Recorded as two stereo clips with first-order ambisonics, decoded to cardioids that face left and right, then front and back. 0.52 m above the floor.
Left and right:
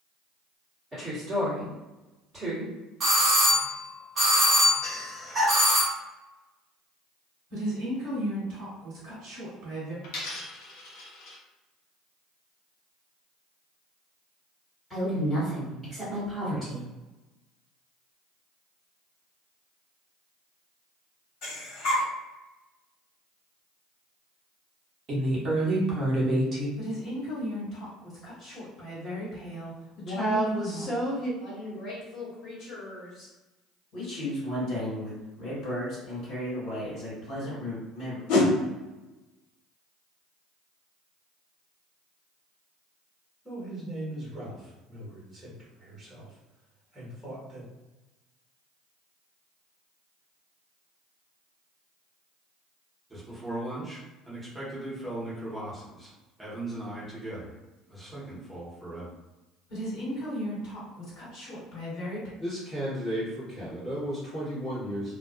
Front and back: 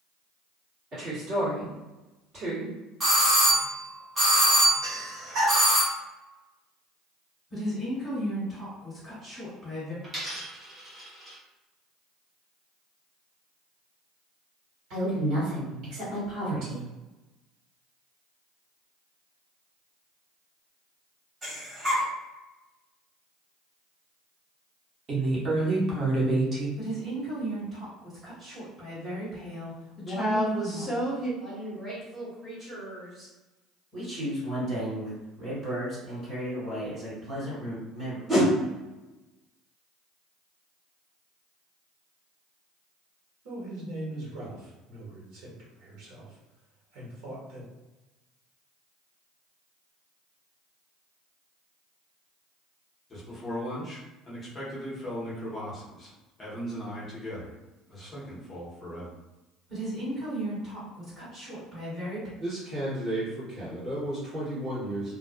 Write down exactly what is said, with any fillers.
A true story. Two. But his incoherent talk was cut short by a very... I owed him nothing except my poverty. In the early part of eighteen... But his incoherent talk was cut short by a very pale... The child was so... Ungrateful creatures. We choose one dining with red birds and carry it away as a pleasant memory. So his name is Ralph, Mildred said to herself, and thought that just before lunch, unexpectedly fell into crevasses. Evans and I together. A second fall for Evans. But his incoherent talk was cut short by a very... This candidate for Canada was twenty-one years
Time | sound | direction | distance
0.9 | a woman speaking | 165° right | 1.3 m
3.0 | a doorbell | 130° right | 1.4 m
4.8 | breathing | 160° right | 1.0 m
7.5 | a woman speaking | 105° right | 1.4 m
10.0 | a dropped coin | 110° left | 1.1 m
14.9 | a woman speaking | 170° left | 1.8 m
21.4 | breathing | 110° left | 1.4 m
25.1 | a woman speaking | 130° right | 0.8 m
26.8 | a woman speaking | 115° left | 1.5 m
30.0 | a woman speaking | 75° left | 0.8 m
31.4 | a woman speaking | 90° left | 1.1 m
33.9 | a man speaking | 125° left | 1.9 m
38.3 | a whoosh | 95° left | 0.9 m
43.5 | a man speaking | straight behind | 1.2 m
53.1 | a man speaking | 30° right | 0.8 m
59.7 | a woman speaking | 110° left | 1.7 m
62.4 | a man speaking | 140° left | 1.3 m